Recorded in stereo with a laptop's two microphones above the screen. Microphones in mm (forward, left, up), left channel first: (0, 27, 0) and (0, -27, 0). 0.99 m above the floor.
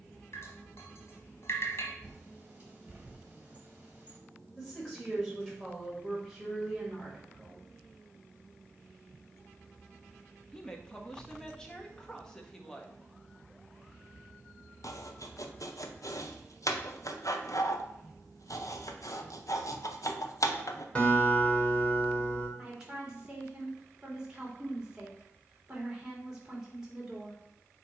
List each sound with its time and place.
0.3 s dripping: 50° left (ahead or behind), 1.2 m
2.0 s a bird: 25° right (ahead or behind), 2 m
4.6 s a woman speaking: 5° left (ahead or behind), 1.6 m
10.5 s a woman speaking: 15° left (ahead or behind), 1.3 m
14.8 s chopping: 75° left (ahead or behind), 0.6 m
20.9 s a guitar: 20° left (ahead or behind), 2 m
22.6 s a woman speaking: 15° right (ahead or behind), 2.5 m